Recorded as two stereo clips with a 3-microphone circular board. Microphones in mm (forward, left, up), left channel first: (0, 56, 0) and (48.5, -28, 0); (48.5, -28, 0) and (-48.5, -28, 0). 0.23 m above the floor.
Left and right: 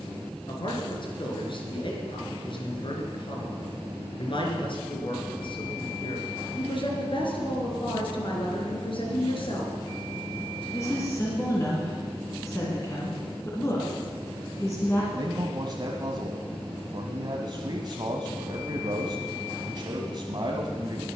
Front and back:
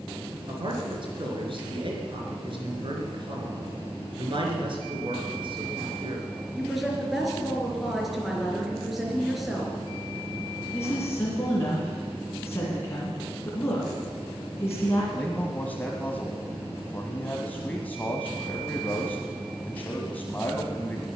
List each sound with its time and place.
0.5 s a man speaking: 150° left, 3.5 m
6.5 s a woman speaking: 90° left, 4 m
10.7 s a woman speaking: 60° left, 2.5 m
15.1 s a man speaking: 65° right, 1.3 m